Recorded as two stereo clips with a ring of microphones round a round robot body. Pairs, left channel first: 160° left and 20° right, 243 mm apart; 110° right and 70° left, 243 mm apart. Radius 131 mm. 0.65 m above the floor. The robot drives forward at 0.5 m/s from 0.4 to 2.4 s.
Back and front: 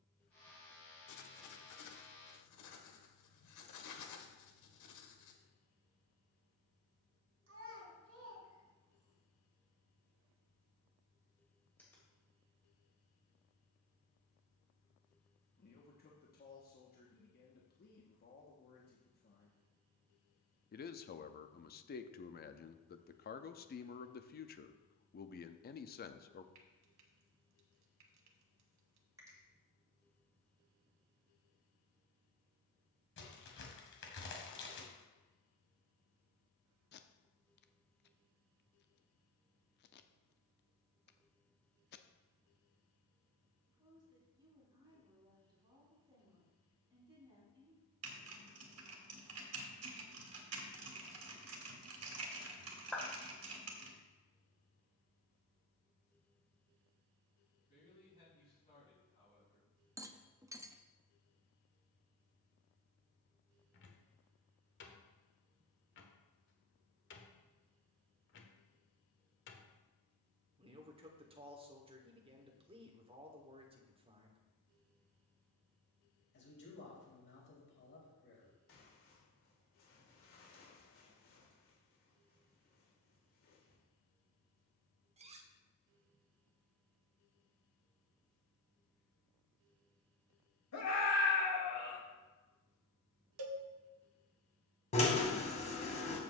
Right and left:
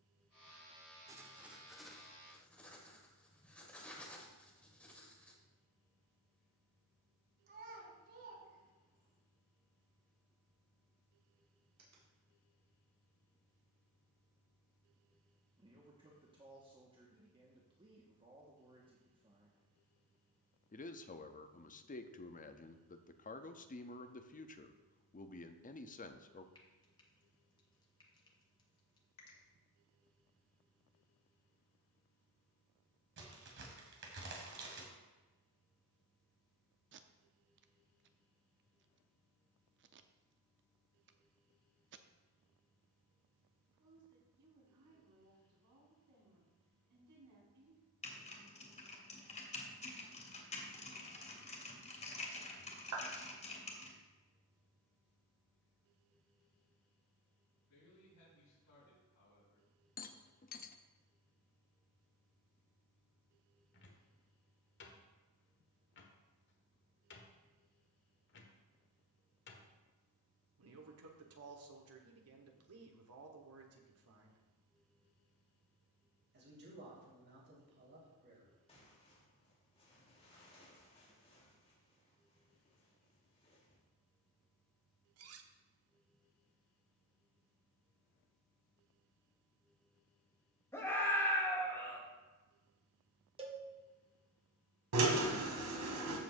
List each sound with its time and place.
1.1 s writing: 145° left, 0.7 m; by 5.4 s 160° left, 1.3 m
7.5 s a child speaking: 20° left, 4.5 m
11.8 s a finger snap: 75° left, 3 m
15.6 s a man speaking: 130° left, 1.4 m
20.7 s a man speaking: 160° right, 0.7 m
26.6 s frying: 40° right, 1.1 m
29.2 s a finger snap: 100° right, 2 m
33.2 s a crack: 110° left, 2.0 m
36.9 s tape being pulled: 110° left, 0.6 m
43.7 s a woman speaking: 50° left, 4.5 m
48.0 s typing on a keyboard: 50° right, 1.7 m
52.9 s a clap: 70° left, 2 m
57.7 s a man speaking: 135° right, 4 m
60.0 s a rattle: 90° right, 0.7 m
63.7 s a cupboard door: 160° right, 1.2 m
70.6 s a man speaking: 45° left, 1.5 m
76.3 s a man speaking: 115° left, 3 m
78.7 s tearing paper: straight behind, 3 m
85.2 s cutlery clinking: 40° left, 0.9 m
90.7 s a scream: 165° left, 3 m
93.4 s a cowbell: straight ahead, 1.1 m
94.9 s a drill: 95° left, 1.9 m